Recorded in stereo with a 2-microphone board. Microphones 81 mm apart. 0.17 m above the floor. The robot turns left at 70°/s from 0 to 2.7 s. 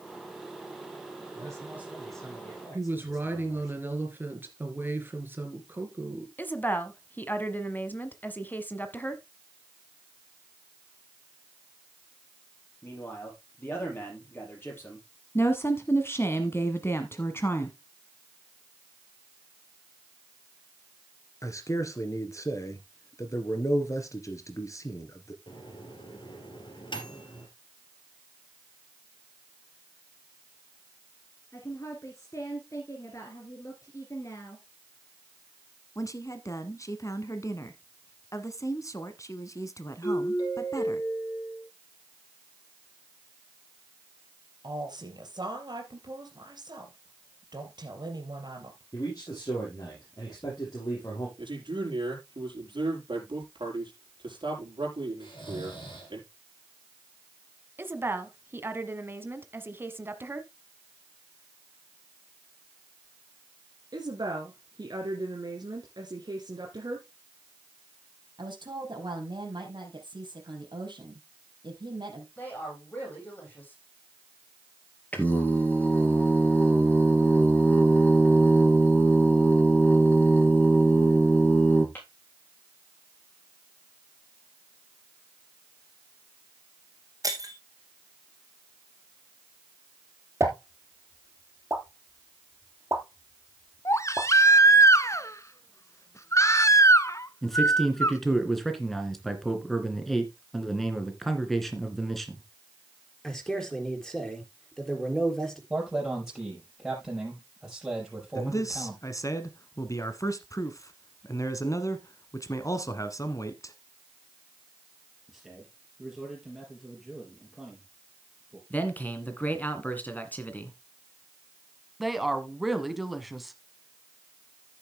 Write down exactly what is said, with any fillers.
He was riding on an elephant away from some cocoa. Isabelle, he uttered in amazement as he hastened up to her. Meanwhile, the other men gathered gypsum. No sentiment of shame gave a damp to her triumph. I scarcely need say that there were no vestiges to be seen of the... I can hardly stand thinking about how he looked even now. When she had done, she found her dinner, of the same sort she was used to at home, but better. I'll sing a song I composed myself. Don't tell anyone I'm up. He reached the store at night and expected to leave for home. As he drew near, he was observed by both parties to stop abruptly in his career and... Isabelle, he uttered in amazement as he hastened up to her. Isabelle, he uttered in amazement as he hastened up to her. I was told that while a man might not get seasick on the ocean, if he met a... They are really delicious. In sixteen fifty-two, it was recognized by Pope Urban the Eighth under the name of the Congregation of the Mission. I scarcely need say that there were no vestiges. Clark led on ski, captaining a sledge with four hundred pounds. And this, I said, will be our first proof, and there is another which may also have some weight. Instead, he resorted to methods of agility and cunning. Then came the great outburst of activity. They are really delicious.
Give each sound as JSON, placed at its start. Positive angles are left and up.
{"t": 1.4, "sound": "a man speaking", "azimuth_deg": -130, "distance_m": 8.5}
{"t": 2.7, "sound": "a woman speaking", "side_deg": -25, "distance_m": 3.0}
{"t": 6.4, "sound": "a woman speaking", "side_deg": 25, "distance_m": 1.2}
{"t": 12.8, "sound": "a man speaking", "side_deg": 25, "distance_m": 5.5}
{"t": 15.3, "sound": "a woman speaking", "side_deg": 30, "distance_m": 1.2}
{"t": 21.4, "sound": "a man speaking", "side_deg": 40, "distance_m": 2.5}
{"t": 25.5, "sound": "a microwave", "side_deg": 70, "distance_m": 2.5}
{"t": 31.5, "sound": "a woman speaking", "side_deg": 40, "distance_m": 2.5}
{"t": 36.0, "sound": "a woman speaking", "side_deg": 40, "distance_m": 1.3}
{"t": 40.0, "sound": "a doorbell", "side_deg": 50, "distance_m": 6.5}
{"t": 44.6, "sound": "a woman speaking", "side_deg": -55, "distance_m": 3.5}
{"t": 48.9, "sound": "a man speaking", "side_deg": 45, "distance_m": 6.0}
{"t": 51.4, "sound": "a man speaking", "side_deg": -65, "distance_m": 5.5}
{"t": 55.2, "sound": "snoring", "side_deg": 70, "distance_m": 6.0}
{"t": 57.8, "sound": "a woman speaking", "side_deg": -25, "distance_m": 1.2}
{"t": 63.9, "sound": "a woman speaking", "side_deg": -55, "distance_m": 2.0}
{"t": 68.4, "sound": "a woman speaking", "side_deg": -60, "distance_m": 5.0}
{"t": 72.4, "sound": "a woman speaking", "side_deg": 25, "distance_m": 9.0}
{"t": 75.1, "sound": "singing", "side_deg": 20, "distance_m": 3.0}
{"t": 82.0, "sound": "tapping", "side_deg": 30, "distance_m": 8.0}
{"t": 87.2, "sound": "breaking glass", "side_deg": -45, "distance_m": 2.5}
{"t": 90.4, "sound": "a pop", "side_deg": -35, "distance_m": 3.0}
{"t": 93.8, "sound": "a baby crying", "side_deg": 40, "distance_m": 0.7}
{"t": 97.4, "sound": "a man speaking", "side_deg": 5, "distance_m": 2.5}
{"t": 103.2, "sound": "a man speaking", "side_deg": 5, "distance_m": 4.0}
{"t": 105.7, "sound": "a man speaking", "side_deg": -5, "distance_m": 5.0}
{"t": 108.3, "sound": "a man speaking", "side_deg": 40, "distance_m": 1.3}
{"t": 115.3, "sound": "a man speaking", "side_deg": 0, "distance_m": 4.0}
{"t": 118.7, "sound": "a man speaking", "side_deg": 20, "distance_m": 2.0}
{"t": 122.0, "sound": "a woman speaking", "side_deg": 0, "distance_m": 1.0}